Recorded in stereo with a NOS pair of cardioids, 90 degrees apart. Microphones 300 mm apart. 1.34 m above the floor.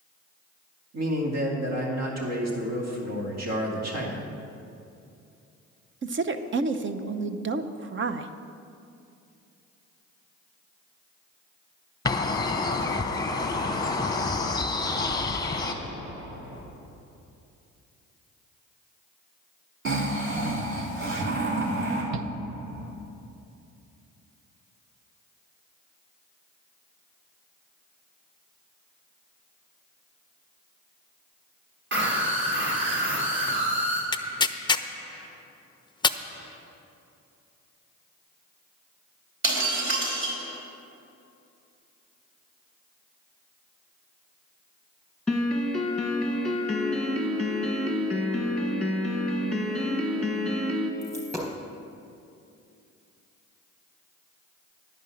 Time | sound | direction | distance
0.9 | a man speaking | 60° right | 2.5 m
6.0 | a woman speaking | 40° right | 0.8 m
12.1 | a bird | 15° left | 1.0 m
19.9 | snoring | 45° right | 3 m
22.1 | a shout | 70° right | 0.9 m
31.9 | a scream | 40° right | 4 m
34.1 | tearing paper | 15° left | 0.5 m
39.4 | breaking glass | 45° right | 4.5 m
45.3 | a piano | 5° left | 1.5 m
51.0 | a dropped coin | 10° right | 3.5 m